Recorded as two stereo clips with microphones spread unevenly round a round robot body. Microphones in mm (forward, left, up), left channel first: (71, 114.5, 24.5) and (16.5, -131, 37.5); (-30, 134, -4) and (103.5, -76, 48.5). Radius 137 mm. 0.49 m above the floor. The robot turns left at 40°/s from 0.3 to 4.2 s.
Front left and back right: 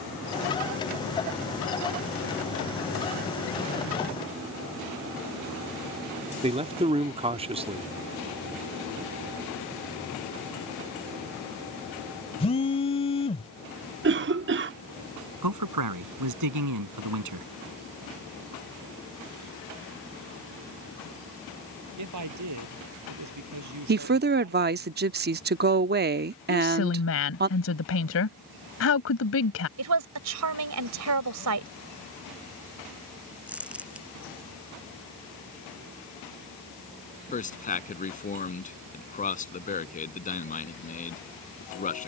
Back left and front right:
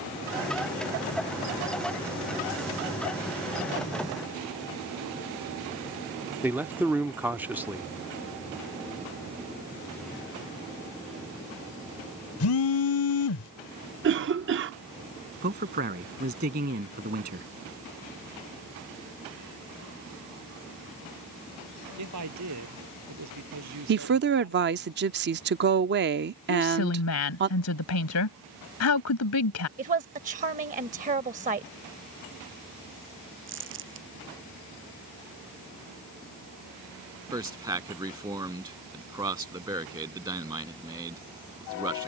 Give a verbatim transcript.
They left the room cautiously. Gopher Prairie was digging in for the winter. If I did, it was because you... He further advised the gypsies to go away and... Silly man, answered the painter. How could the big cat... It was a charming and terrible sight. First pack had reformed, had crossed the barricade the dynamite had made, was rushing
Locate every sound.
6.4 s a man speaking: 155° right
12.4 s a phone buzzing: 145° left
14.0 s a cough: 90° right
15.4 s a man speaking: 115° right
22.0 s a man speaking: 90° right
23.9 s a woman speaking: 90° right
26.5 s a woman speaking: 115° left
29.8 s a woman speaking: 125° right
33.5 s crumpling: 15° right
37.3 s a man speaking: 20° left